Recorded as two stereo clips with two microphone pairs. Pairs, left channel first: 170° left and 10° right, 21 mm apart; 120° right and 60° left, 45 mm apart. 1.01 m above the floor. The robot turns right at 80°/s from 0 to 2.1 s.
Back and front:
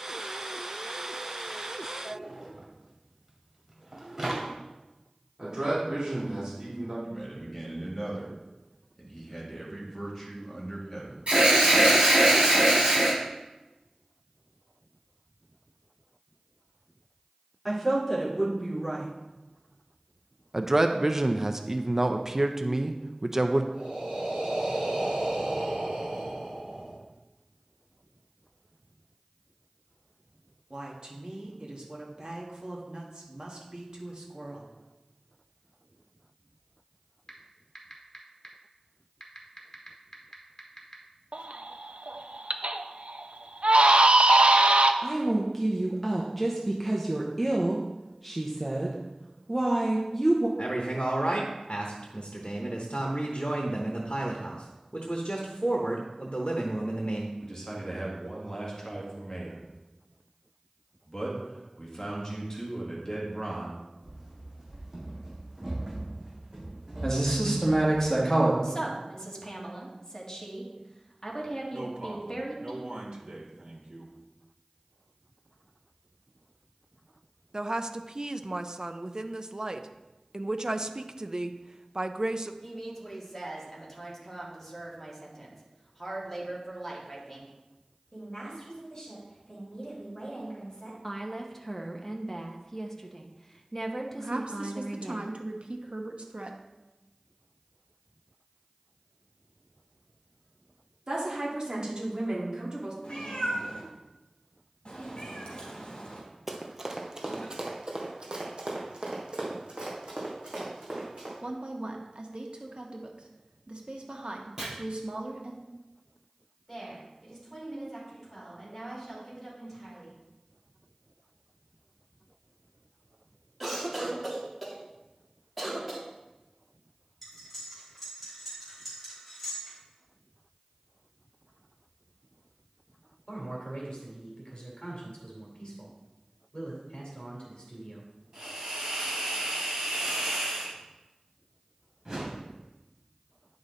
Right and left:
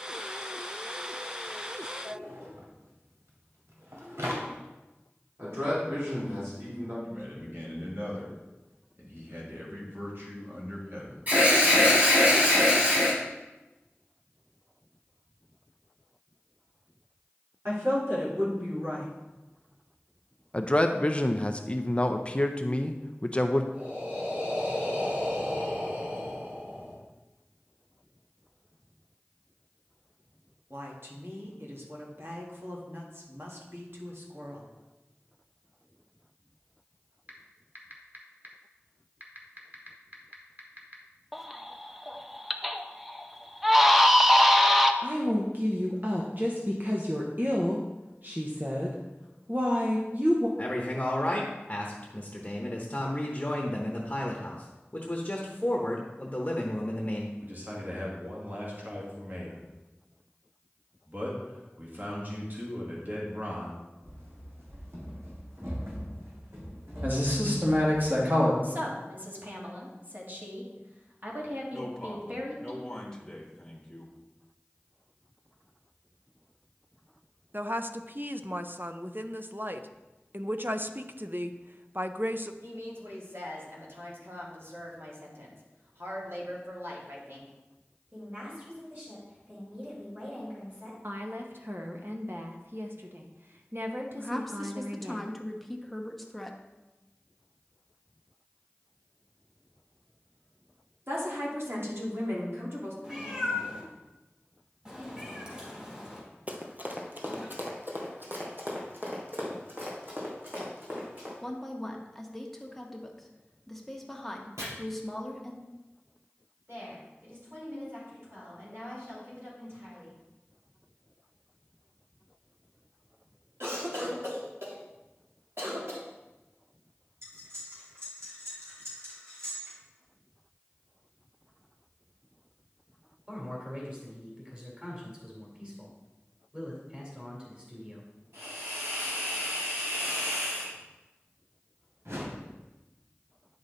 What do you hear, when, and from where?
2.0 s a drawer: 55° left, 1.9 m
5.4 s a man speaking: 40° left, 3 m
7.0 s a man speaking: 85° left, 2.5 m
11.3 s an alarm: 15° left, 4 m
17.6 s a woman speaking: 70° left, 3.5 m
20.5 s a man speaking: 70° right, 0.5 m
23.7 s breathing: 15° left, 3.5 m
30.7 s a woman speaking: 35° left, 1.7 m
37.3 s typing on a keyboard: 100° left, 1.4 m
41.3 s a baby crying: 25° right, 0.5 m
45.0 s a woman speaking: 80° left, 0.9 m
50.6 s a man speaking: 175° left, 0.9 m
57.4 s a man speaking: 105° left, 1.8 m
64.0 s running footsteps: 70° left, 2.5 m; by 68.0 s 35° left, 5 m
67.0 s a man speaking: 105° left, 1.9 m
68.6 s a woman speaking: 105° left, 1.7 m
71.7 s a man speaking: 40° right, 1.3 m
77.5 s a woman speaking: 35° left, 0.5 m
82.6 s a woman speaking: 90° left, 2.0 m
88.1 s a woman speaking: 105° left, 3.5 m
91.0 s a woman speaking: 90° left, 0.8 m
94.2 s a woman speaking: 35° right, 1.0 m
101.1 s a woman speaking: 35° left, 2 m
103.0 s a cat meowing: 125° left, 3 m
106.5 s running footsteps: 65° left, 1.1 m; by 111.3 s 20° left, 3.5 m
111.4 s a woman speaking: 35° right, 1.2 m
114.6 s chopping: 55° left, 4.5 m
116.7 s a woman speaking: 85° left, 4.5 m
123.6 s a cough: 75° left, 2.5 m
127.2 s cutlery clinking: 70° left, 3.5 m
133.3 s a man speaking: 125° left, 2.5 m
138.3 s a hiss: 35° left, 4.5 m
142.1 s a whoosh: 50° left, 2.5 m